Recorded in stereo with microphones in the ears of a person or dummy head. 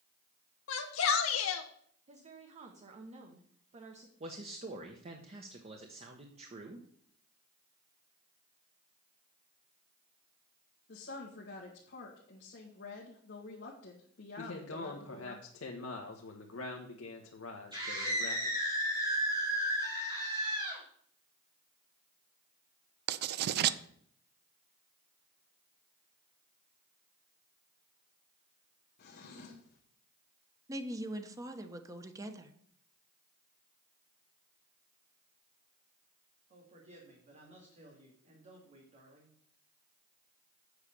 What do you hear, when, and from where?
0.7 s a shout: 80° left, 1.0 m
2.1 s a woman speaking: 30° right (ahead or behind), 1.2 m
4.2 s a man speaking: 40° right (ahead or behind), 1.1 m
10.9 s a woman speaking: 60° left (ahead or behind), 1.9 m
14.4 s a man speaking: 80° left, 1.2 m
17.7 s a scream: 20° right (ahead or behind), 3 m
23.1 s writing: 65° right (ahead or behind), 0.5 m
29.0 s a drawer: 60° left (ahead or behind), 1.7 m
30.7 s a woman speaking: 20° right (ahead or behind), 1.0 m
36.5 s a man speaking: 35° right (ahead or behind), 2.0 m